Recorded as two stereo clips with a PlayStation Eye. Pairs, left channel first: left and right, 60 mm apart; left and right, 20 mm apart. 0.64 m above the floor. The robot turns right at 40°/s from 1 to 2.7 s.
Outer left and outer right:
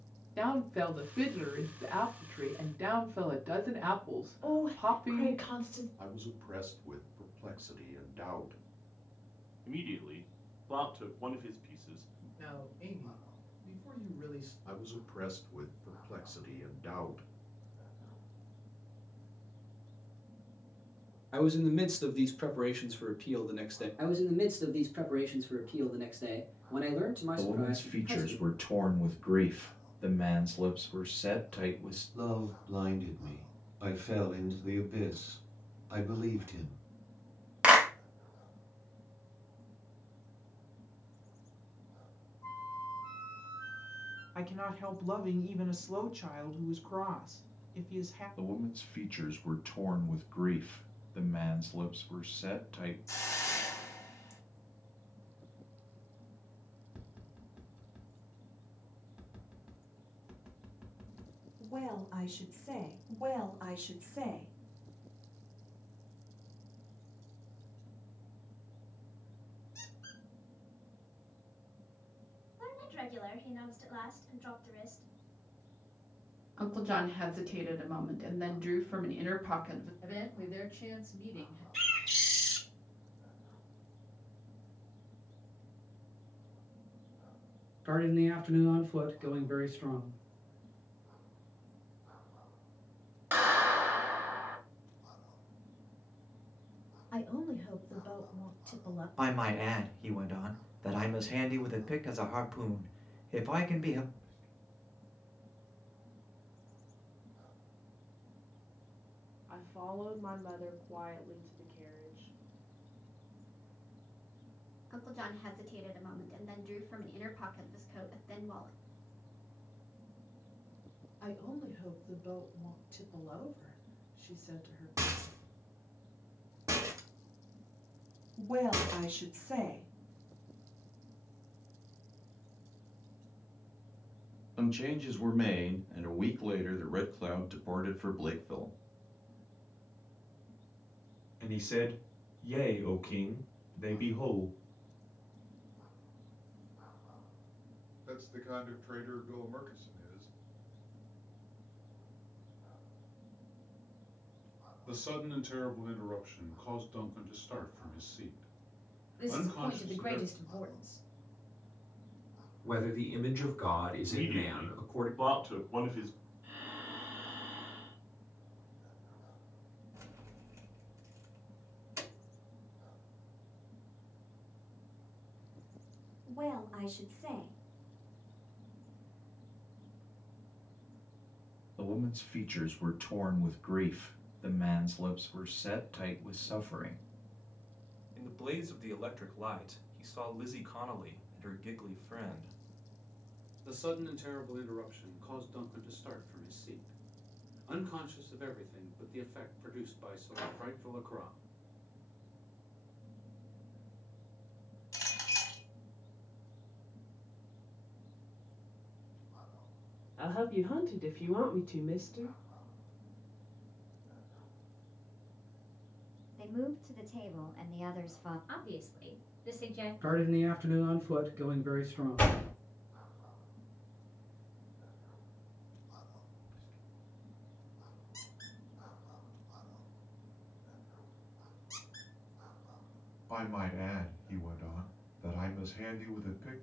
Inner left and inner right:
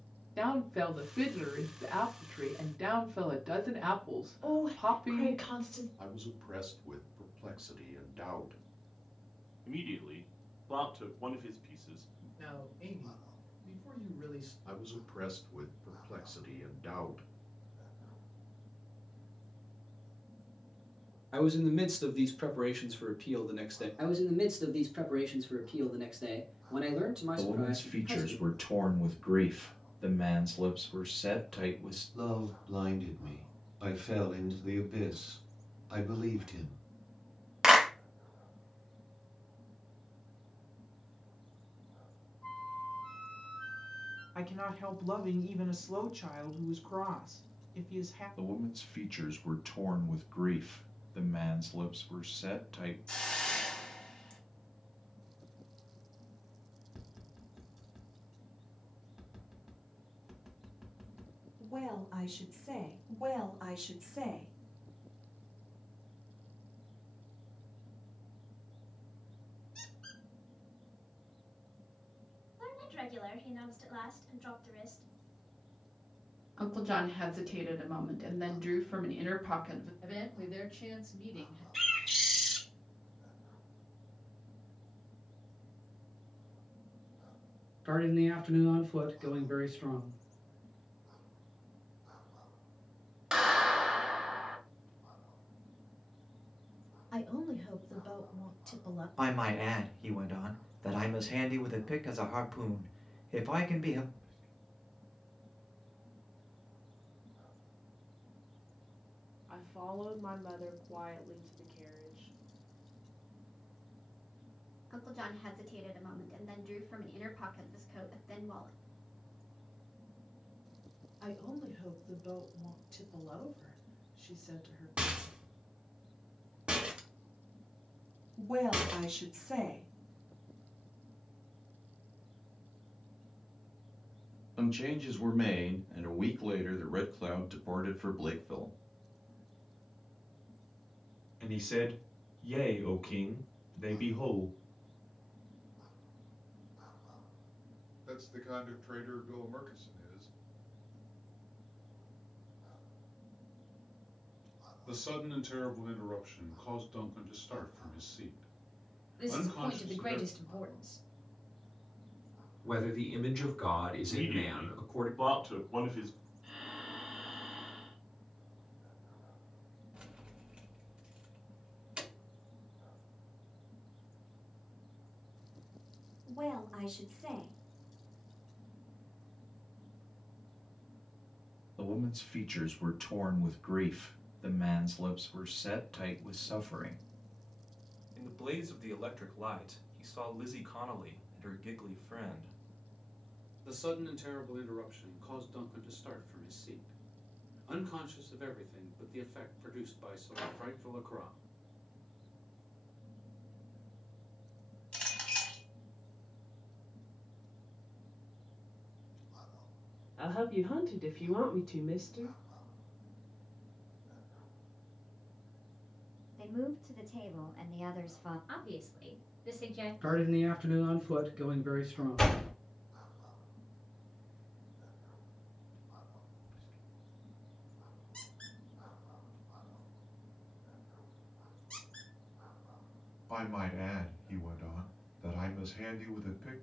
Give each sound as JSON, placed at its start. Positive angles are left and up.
{"t": 0.4, "sound": "a woman speaking", "azimuth_deg": 170, "distance_m": 0.6}
{"t": 4.4, "sound": "a woman speaking", "side_deg": 30, "distance_m": 1.0}
{"t": 6.0, "sound": "a man speaking", "side_deg": -35, "distance_m": 0.9}
{"t": 9.7, "sound": "a man speaking", "side_deg": -20, "distance_m": 0.5}
{"t": 12.4, "sound": "a man speaking", "side_deg": 25, "distance_m": 1.3}
{"t": 14.7, "sound": "a man speaking", "side_deg": 35, "distance_m": 0.9}
{"t": 21.3, "sound": "a man speaking", "side_deg": 5, "distance_m": 0.6}
{"t": 24.0, "sound": "a man speaking", "side_deg": -20, "distance_m": 0.7}
{"t": 27.4, "sound": "a man speaking", "side_deg": 20, "distance_m": 1.0}
{"t": 32.1, "sound": "a man speaking", "side_deg": -40, "distance_m": 0.8}
{"t": 37.6, "sound": "a clap", "side_deg": -20, "distance_m": 0.8}
{"t": 42.4, "sound": "a flute", "side_deg": 75, "distance_m": 0.8}
{"t": 44.4, "sound": "a woman speaking", "side_deg": -5, "distance_m": 0.7}
{"t": 48.4, "sound": "a man speaking", "side_deg": 20, "distance_m": 0.5}
{"t": 53.1, "sound": "a hiss", "side_deg": 60, "distance_m": 0.5}
{"t": 57.0, "sound": "tapping", "side_deg": -15, "distance_m": 0.6}
{"t": 61.6, "sound": "a woman speaking", "side_deg": 10, "distance_m": 0.7}
{"t": 63.1, "sound": "a woman speaking", "side_deg": -25, "distance_m": 0.9}
{"t": 69.8, "sound": "a squeak", "side_deg": 60, "distance_m": 1.2}
{"t": 72.6, "sound": "a woman speaking", "side_deg": 25, "distance_m": 1.5}
{"t": 76.6, "sound": "a woman speaking", "side_deg": -20, "distance_m": 0.9}
{"t": 80.0, "sound": "a woman speaking", "side_deg": 40, "distance_m": 1.3}
{"t": 81.7, "sound": "a bird", "side_deg": 5, "distance_m": 1.3}
{"t": 87.8, "sound": "a man speaking", "side_deg": -10, "distance_m": 0.8}
{"t": 93.3, "sound": "a clap", "side_deg": -35, "distance_m": 1.1}
{"t": 97.1, "sound": "a woman speaking", "side_deg": 25, "distance_m": 0.6}
{"t": 99.2, "sound": "a man speaking", "side_deg": -10, "distance_m": 0.6}
{"t": 104.1, "sound": "whispering", "side_deg": 0, "distance_m": 0.9}
{"t": 109.5, "sound": "a woman speaking", "side_deg": -30, "distance_m": 0.9}
{"t": 114.9, "sound": "a woman speaking", "side_deg": 5, "distance_m": 1.5}
{"t": 121.2, "sound": "a woman speaking", "side_deg": 35, "distance_m": 1.3}
{"t": 125.0, "sound": "a rattle", "side_deg": -80, "distance_m": 0.6}
{"t": 128.4, "sound": "a woman speaking", "side_deg": -20, "distance_m": 0.9}
{"t": 134.6, "sound": "a man speaking", "side_deg": -10, "distance_m": 0.7}
{"t": 141.4, "sound": "a man speaking", "side_deg": 50, "distance_m": 1.7}
{"t": 148.1, "sound": "a man speaking", "side_deg": -30, "distance_m": 1.0}
{"t": 154.9, "sound": "a man speaking", "side_deg": -25, "distance_m": 1.0}
{"t": 159.2, "sound": "a woman speaking", "side_deg": 40, "distance_m": 1.0}
{"t": 162.6, "sound": "a man speaking", "side_deg": 40, "distance_m": 1.6}
{"t": 164.1, "sound": "a man speaking", "side_deg": 10, "distance_m": 1.6}
{"t": 166.4, "sound": "breathing", "side_deg": -35, "distance_m": 1.0}
{"t": 169.9, "sound": "keys jangling", "side_deg": -60, "distance_m": 0.8}
{"t": 176.3, "sound": "a woman speaking", "side_deg": -15, "distance_m": 1.0}
{"t": 181.8, "sound": "a man speaking", "side_deg": 25, "distance_m": 0.7}
{"t": 188.2, "sound": "a man speaking", "side_deg": -5, "distance_m": 0.7}
{"t": 193.7, "sound": "a man speaking", "side_deg": -25, "distance_m": 0.9}
{"t": 200.3, "sound": "a microwave", "side_deg": 65, "distance_m": 1.0}
{"t": 204.9, "sound": "a clink", "side_deg": 75, "distance_m": 1.2}
{"t": 210.2, "sound": "a woman speaking", "side_deg": 20, "distance_m": 1.0}
{"t": 216.4, "sound": "a woman speaking", "side_deg": -5, "distance_m": 0.5}
{"t": 218.5, "sound": "a woman speaking", "side_deg": 15, "distance_m": 1.3}
{"t": 220.0, "sound": "a man speaking", "side_deg": -45, "distance_m": 1.2}
{"t": 222.2, "sound": "a door slam", "side_deg": 30, "distance_m": 0.9}
{"t": 226.4, "sound": "whispering", "side_deg": 5, "distance_m": 1.3}
{"t": 228.1, "sound": "a squeak", "side_deg": 75, "distance_m": 0.7}
{"t": 233.3, "sound": "a man speaking", "side_deg": 50, "distance_m": 1.7}